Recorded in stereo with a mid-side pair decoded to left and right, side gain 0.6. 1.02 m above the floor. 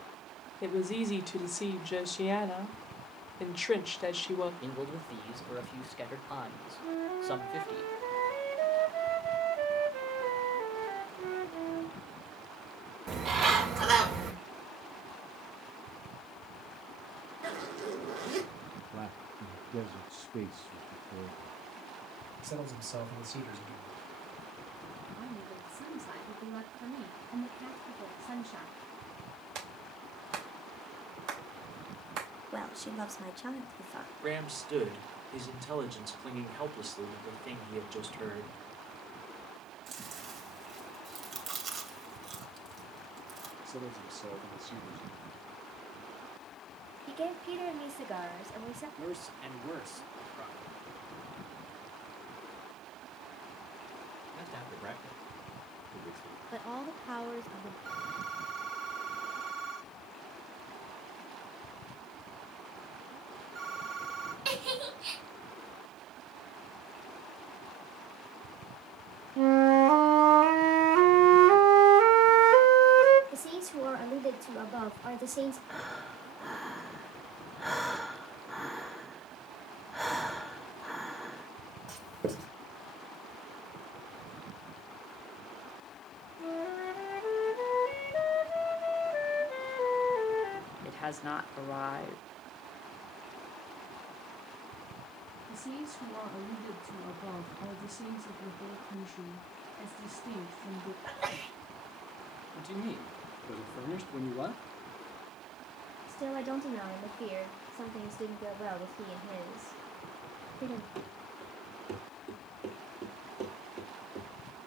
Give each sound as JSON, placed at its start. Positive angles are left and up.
{"t": 0.6, "sound": "a woman speaking", "azimuth_deg": 30, "distance_m": 1.5}
{"t": 4.6, "sound": "a man speaking", "azimuth_deg": 10, "distance_m": 1.7}
{"t": 6.8, "sound": "a flute", "azimuth_deg": -70, "distance_m": 1.0}
{"t": 13.1, "sound": "a bird", "azimuth_deg": -40, "distance_m": 3.5}
{"t": 17.4, "sound": "a zipper", "azimuth_deg": -65, "distance_m": 3.0}
{"t": 18.9, "sound": "a man speaking", "azimuth_deg": -50, "distance_m": 0.9}
{"t": 22.4, "sound": "a man speaking", "azimuth_deg": -70, "distance_m": 4.5}
{"t": 25.1, "sound": "a woman speaking", "azimuth_deg": -45, "distance_m": 3.0}
{"t": 29.6, "sound": "a clap", "azimuth_deg": -65, "distance_m": 3.5}
{"t": 32.5, "sound": "a woman speaking", "azimuth_deg": -5, "distance_m": 1.6}
{"t": 34.2, "sound": "a man speaking", "azimuth_deg": -35, "distance_m": 3.5}
{"t": 39.9, "sound": "chewing", "azimuth_deg": -40, "distance_m": 3.0}
{"t": 43.6, "sound": "a man speaking", "azimuth_deg": -30, "distance_m": 1.5}
{"t": 47.1, "sound": "a woman speaking", "azimuth_deg": -30, "distance_m": 2.0}
{"t": 49.0, "sound": "a man speaking", "azimuth_deg": -15, "distance_m": 2.0}
{"t": 54.4, "sound": "a man speaking", "azimuth_deg": -25, "distance_m": 3.0}
{"t": 56.5, "sound": "a woman speaking", "azimuth_deg": 0, "distance_m": 0.8}
{"t": 57.9, "sound": "a phone ringing", "azimuth_deg": -40, "distance_m": 3.5}
{"t": 64.5, "sound": "a giggle", "azimuth_deg": -65, "distance_m": 4.5}
{"t": 69.4, "sound": "a flute", "azimuth_deg": -65, "distance_m": 0.9}
{"t": 73.3, "sound": "a woman speaking", "azimuth_deg": -50, "distance_m": 3.0}
{"t": 75.7, "sound": "breathing", "azimuth_deg": 0, "distance_m": 0.8}
{"t": 81.9, "sound": "writing", "azimuth_deg": -40, "distance_m": 3.0}
{"t": 86.4, "sound": "a flute", "azimuth_deg": 35, "distance_m": 1.4}
{"t": 90.8, "sound": "a woman speaking", "azimuth_deg": 35, "distance_m": 1.4}
{"t": 95.5, "sound": "a woman speaking", "azimuth_deg": 10, "distance_m": 2.0}
{"t": 101.0, "sound": "a sneeze", "azimuth_deg": -35, "distance_m": 2.0}
{"t": 102.5, "sound": "a man speaking", "azimuth_deg": 25, "distance_m": 1.4}
{"t": 106.1, "sound": "a woman speaking", "azimuth_deg": -40, "distance_m": 1.3}
{"t": 111.0, "sound": "running footsteps", "azimuth_deg": -40, "distance_m": 4.0}